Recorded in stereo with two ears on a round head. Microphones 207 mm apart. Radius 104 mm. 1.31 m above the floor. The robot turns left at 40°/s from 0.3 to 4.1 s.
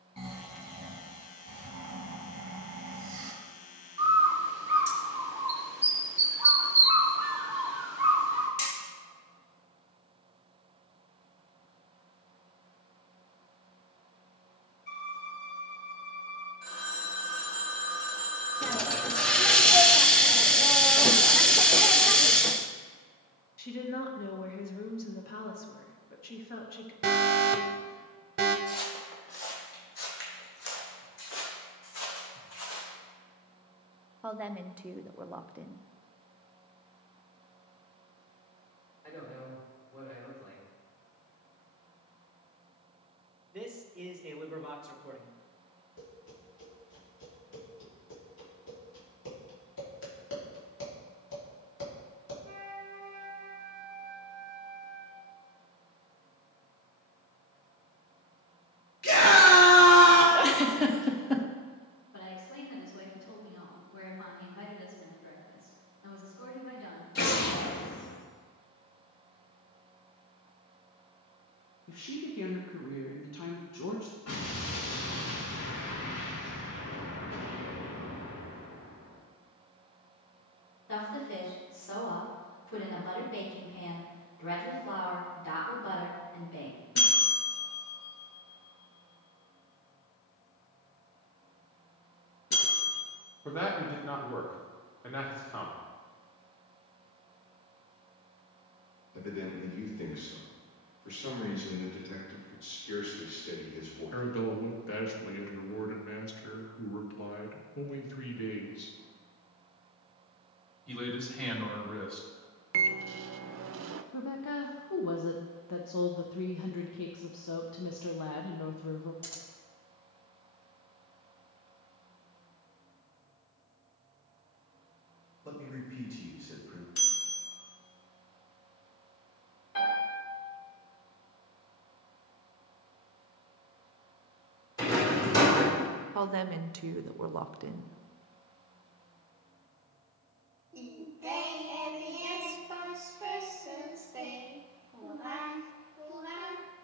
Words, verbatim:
She did not know where his rooms in the palace were, but she felt she could. Call them in too that were locked in. I don't know. What do I look like? This is a LibriVox recording. But I explained that his wife had told me all, whereupon he invited us in at breakfast. I was escorted by Don. If she began her career in the time of George... Stuff the fish, sew up, put in a buttered baking pan, dredge with flour, dot with butter, and bake. For that you did not work, and that has come. Evidently you think so. For some reason, the detective could scarcely steady his voice. Arabella looked bashfully at her lord and master, who replied, "Only three days." He laid his hand on her wrist. Rebecca, who was it that sold the three hundred cakes of soap to Mister Ladd in North River? Let me repeat to you, said Prince. Call them in too that were locked in. They had the Xbox Christmas Day.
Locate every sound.
0.2 s snoring: 25° right, 2.5 m; by 3.3 s 145° right, 2.5 m
4.0 s a bird: 15° right (ahead or behind), 2 m; by 8.5 s 10° right (ahead or behind), 2 m
8.6 s hammering: 80° left, 2.0 m
14.9 s a violin: 40° left (ahead or behind), 2 m
16.6 s a phone ringing: centre (ahead or behind), 4 m
18.6 s a hiss: 5° left (ahead or behind), 0.5 m
23.6 s a woman speaking: 40° left (ahead or behind), 1.4 m
27.0 s an alarm: 45° right (ahead or behind), 0.8 m
28.7 s footsteps: 20° left (ahead or behind), 1.9 m; by 33.0 s 65° left (ahead or behind), 4.5 m
34.2 s a woman speaking: 5° right (ahead or behind), 0.6 m
39.0 s a man speaking: 10° left (ahead or behind), 3.5 m
43.5 s a man speaking: 5° right (ahead or behind), 1.3 m
46.0 s tapping: 55° left (ahead or behind), 3 m
52.4 s a flute: 30° right (ahead or behind), 1.3 m
59.0 s a scream: 40° left (ahead or behind), 4 m
60.3 s a giggle: centre (ahead or behind), 0.9 m
62.1 s a woman speaking: 80° left, 4 m
67.2 s an explosion: 40° left (ahead or behind), 1.0 m
71.9 s a woman speaking: 60° left (ahead or behind), 1.1 m
74.3 s an explosion: 70° left (ahead or behind), 4.5 m
80.9 s a woman speaking: 90° left, 3.5 m
87.0 s a bell: 65° left (ahead or behind), 4 m
93.5 s a man speaking: 10° left (ahead or behind), 1.4 m
99.1 s a man speaking: 75° left (ahead or behind), 4.5 m
104.1 s a man speaking: 60° left (ahead or behind), 1.9 m
110.9 s a man speaking: 5° left (ahead or behind), 3 m
112.7 s a microwave: 55° right (ahead or behind), 0.5 m
114.1 s a woman speaking: 70° left (ahead or behind), 0.7 m
119.2 s scissors: 10° left (ahead or behind), 1.7 m
125.4 s a man speaking: 15° left (ahead or behind), 4.5 m
127.0 s a bell: 65° left (ahead or behind), 2.5 m
129.8 s a piano: 75° left (ahead or behind), 3.5 m
134.8 s a rattle: 20° left (ahead or behind), 4 m
136.2 s a woman speaking: 65° right (ahead or behind), 0.5 m
140.7 s singing: 10° right (ahead or behind), 0.8 m